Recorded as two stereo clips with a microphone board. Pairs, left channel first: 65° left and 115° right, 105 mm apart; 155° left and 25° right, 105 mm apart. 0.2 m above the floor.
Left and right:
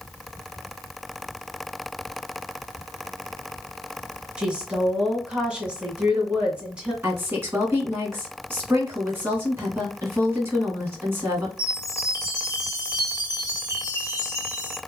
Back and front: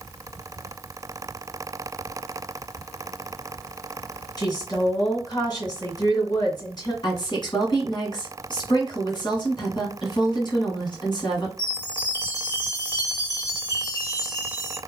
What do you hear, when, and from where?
4.4 s a woman speaking: 170° left, 1.9 m
7.0 s a woman speaking: 175° right, 2 m
11.6 s a chime: 115° left, 2.5 m